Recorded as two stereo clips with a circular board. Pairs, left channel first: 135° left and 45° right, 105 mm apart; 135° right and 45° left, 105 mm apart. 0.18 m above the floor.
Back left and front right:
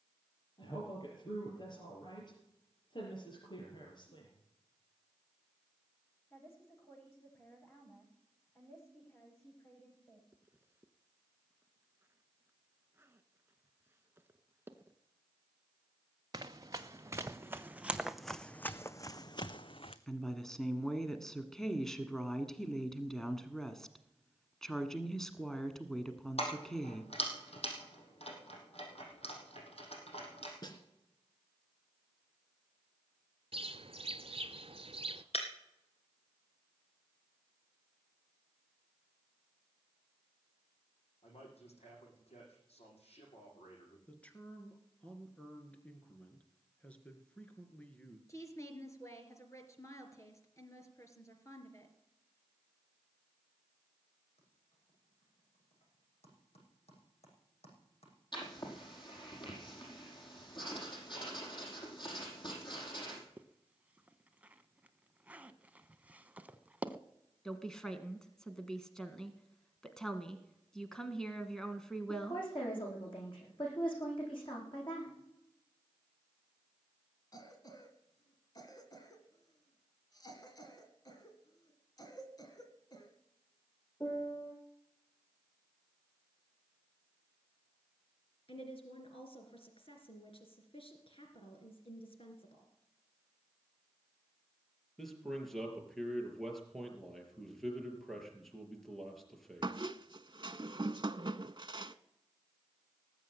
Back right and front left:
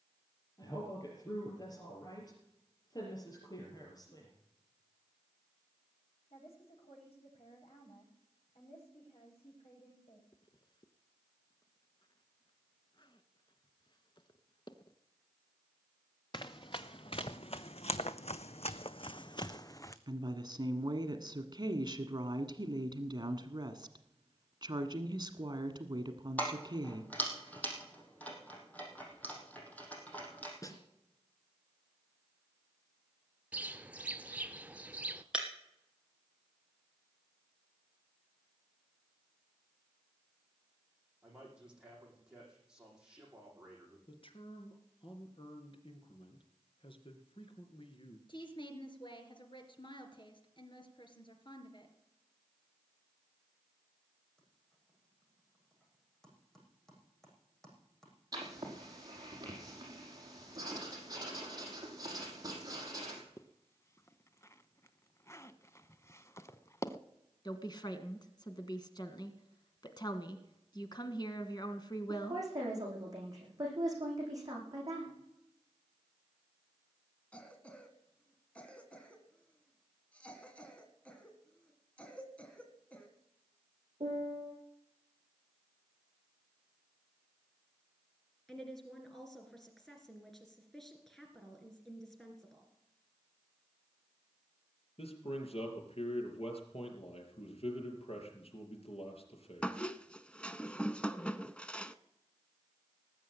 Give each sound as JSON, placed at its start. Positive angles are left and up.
{"t": 0.6, "sound": "a woman speaking", "azimuth_deg": 175, "distance_m": 4.5}
{"t": 6.3, "sound": "a woman speaking", "azimuth_deg": -160, "distance_m": 7.5}
{"t": 10.3, "sound": "a zipper", "azimuth_deg": -105, "distance_m": 0.9}
{"t": 16.3, "sound": "running footsteps", "azimuth_deg": -95, "distance_m": 1.4}
{"t": 20.1, "sound": "a woman speaking", "azimuth_deg": 50, "distance_m": 1.3}
{"t": 26.4, "sound": "keys jangling", "azimuth_deg": 150, "distance_m": 4.0}
{"t": 30.6, "sound": "a snare drum", "azimuth_deg": 175, "distance_m": 2.5}
{"t": 33.5, "sound": "a bird", "azimuth_deg": -30, "distance_m": 0.9}
{"t": 35.3, "sound": "breaking glass", "azimuth_deg": 125, "distance_m": 2.5}
{"t": 41.2, "sound": "a man speaking", "azimuth_deg": 125, "distance_m": 8.5}
{"t": 44.1, "sound": "a man speaking", "azimuth_deg": -150, "distance_m": 2.5}
{"t": 48.3, "sound": "a woman speaking", "azimuth_deg": -165, "distance_m": 3.0}
{"t": 54.4, "sound": "typing on a keyboard", "azimuth_deg": 140, "distance_m": 7.5}
{"t": 58.3, "sound": "writing", "azimuth_deg": 95, "distance_m": 5.0}
{"t": 63.4, "sound": "a zipper", "azimuth_deg": -105, "distance_m": 0.7}
{"t": 67.5, "sound": "a woman speaking", "azimuth_deg": -140, "distance_m": 1.5}
{"t": 72.1, "sound": "a woman speaking", "azimuth_deg": 100, "distance_m": 9.0}
{"t": 77.3, "sound": "a cough", "azimuth_deg": 155, "distance_m": 1.9}
{"t": 84.0, "sound": "a piano", "azimuth_deg": 70, "distance_m": 5.0}
{"t": 88.5, "sound": "a woman speaking", "azimuth_deg": 140, "distance_m": 2.5}
{"t": 95.0, "sound": "a man speaking", "azimuth_deg": -135, "distance_m": 4.0}
{"t": 99.6, "sound": "a squeak", "azimuth_deg": -60, "distance_m": 0.6}